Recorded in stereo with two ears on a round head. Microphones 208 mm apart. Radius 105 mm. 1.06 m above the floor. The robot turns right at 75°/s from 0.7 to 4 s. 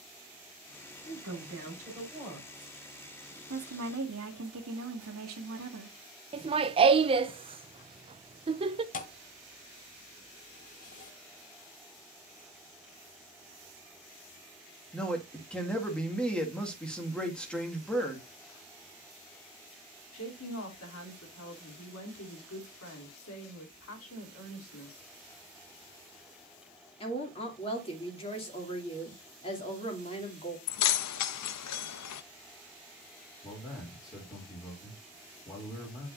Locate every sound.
1.0 s a woman speaking: 95° right, 4.5 m; by 2.7 s 30° left, 4.5 m
3.5 s a woman speaking: 115° right, 1.8 m; by 6.0 s 75° right, 1.8 m
6.3 s laughter: 25° right (ahead or behind), 0.6 m
8.9 s a thud: 35° left (ahead or behind), 1.0 m
14.9 s a man speaking: 5° left (ahead or behind), 1.7 m
20.1 s a woman speaking: 70° left (ahead or behind), 3 m
27.0 s a woman speaking: 25° left (ahead or behind), 2.5 m
30.7 s keys jangling: 85° left, 0.6 m
33.4 s a man speaking: 30° left (ahead or behind), 3 m